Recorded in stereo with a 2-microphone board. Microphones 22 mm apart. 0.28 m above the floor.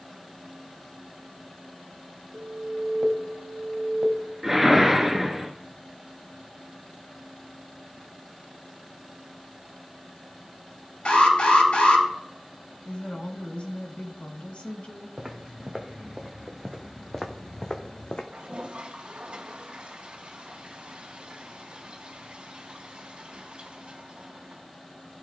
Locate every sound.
2.3 s an alarm: 35° right (ahead or behind), 1.1 m
4.4 s a whoosh: 15° right (ahead or behind), 1.1 m
11.1 s an alarm: 65° left (ahead or behind), 3.5 m
12.8 s a woman speaking: 65° left (ahead or behind), 1.9 m
15.2 s footsteps: 15° right (ahead or behind), 2.0 m; by 18.2 s 40° left (ahead or behind), 1.2 m
18.3 s a toilet flushing: 55° right (ahead or behind), 1.6 m